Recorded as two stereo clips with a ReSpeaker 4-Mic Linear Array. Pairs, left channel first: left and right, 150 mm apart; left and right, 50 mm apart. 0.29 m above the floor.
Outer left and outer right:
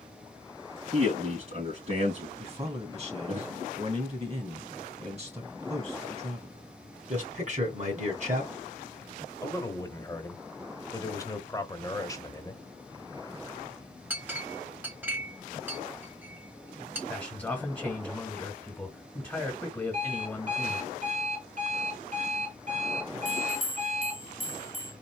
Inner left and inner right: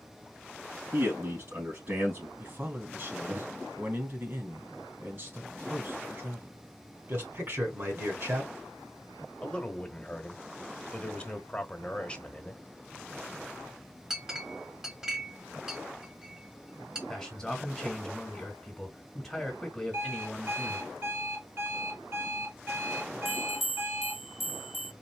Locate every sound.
0.9 s a man speaking: 40° right (ahead or behind), 3 m
2.4 s a man speaking: 45° right (ahead or behind), 2 m
7.1 s a man speaking: 50° right (ahead or behind), 2.0 m
9.4 s a man speaking: 25° left (ahead or behind), 0.9 m
14.1 s a clink: 10° right (ahead or behind), 1.0 m
17.1 s a man speaking: 10° left (ahead or behind), 1.9 m
19.9 s an alarm clock: 55° right (ahead or behind), 3 m
23.2 s a bell: centre (ahead or behind), 1.2 m